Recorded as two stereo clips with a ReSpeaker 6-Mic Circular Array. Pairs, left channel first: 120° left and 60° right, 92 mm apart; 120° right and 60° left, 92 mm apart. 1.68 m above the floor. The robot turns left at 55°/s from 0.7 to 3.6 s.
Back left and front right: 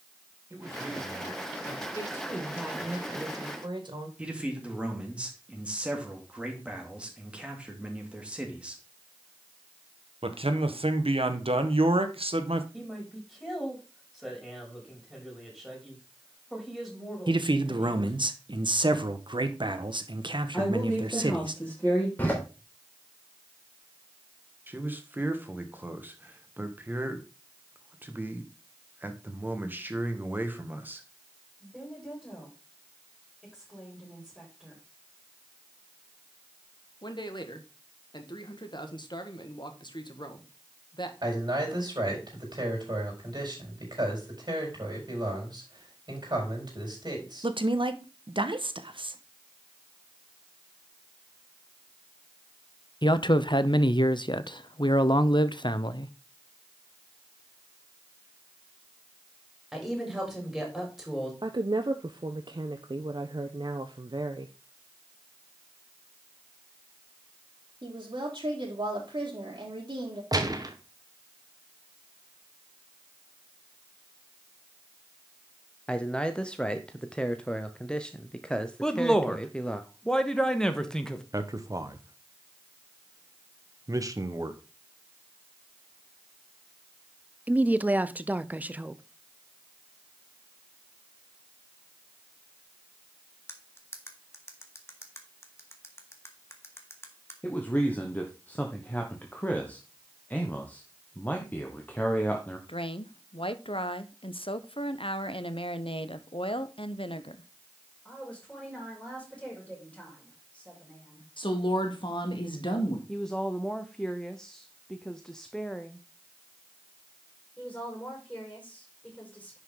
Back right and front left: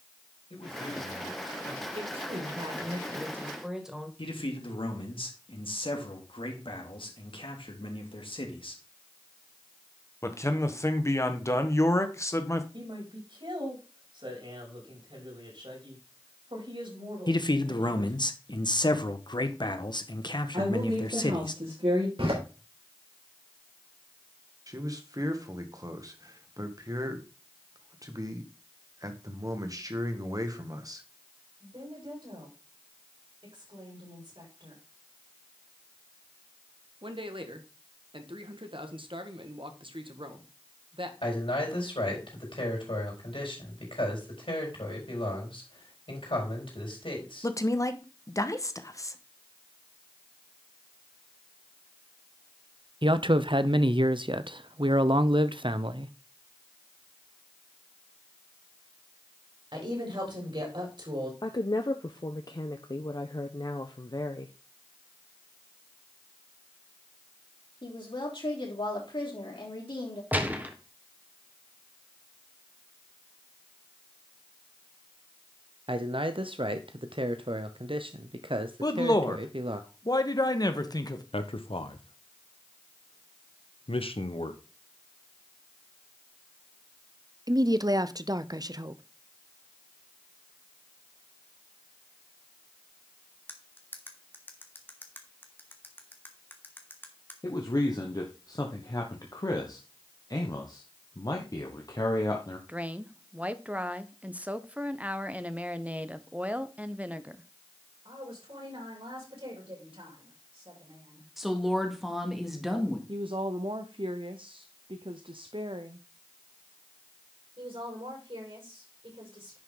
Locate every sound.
0.5 s a man speaking: 115° right, 5.5 m; by 1.9 s straight behind, 5.5 m
1.9 s a woman speaking: 65° left, 2.5 m; by 4.1 s 25° right, 2.5 m
4.2 s a man speaking: 140° right, 2.5 m
10.2 s a man speaking: 60° right, 1.5 m
12.7 s a man speaking: 30° left, 5.5 m
17.3 s a man speaking: 85° right, 1.2 m
20.5 s a woman speaking: 45° left, 4 m
22.2 s a door slam: 50° left, 3.5 m
24.7 s a man speaking: 10° left, 1.7 m
31.6 s a woman speaking: 30° left, 5 m
37.0 s a man speaking: 85° left, 1.6 m
41.2 s a man speaking: 100° right, 4.5 m
47.4 s a woman speaking: 70° right, 1.1 m
53.0 s a man speaking: 85° left, 0.7 m
59.7 s a woman speaking: 30° left, 5 m
61.4 s a woman speaking: 85° right, 0.7 m
67.8 s a woman speaking: 95° right, 3.5 m
70.3 s a gunshot: 10° right, 1.3 m
75.9 s a man speaking: 40° left, 0.7 m
78.8 s a man speaking: 160° right, 1.2 m
81.3 s a man speaking: 110° right, 1.2 m
87.5 s a woman speaking: 15° left, 0.6 m
93.5 s cutlery clinking: 175° left, 1.6 m
97.4 s a man speaking: 170° right, 1.2 m
102.7 s a woman speaking: 135° left, 0.8 m
108.0 s a woman speaking: 40° left, 5.5 m
111.4 s a woman speaking: 145° left, 1.9 m
113.1 s a woman speaking: 35° left, 0.8 m
117.6 s a woman speaking: 45° left, 5.5 m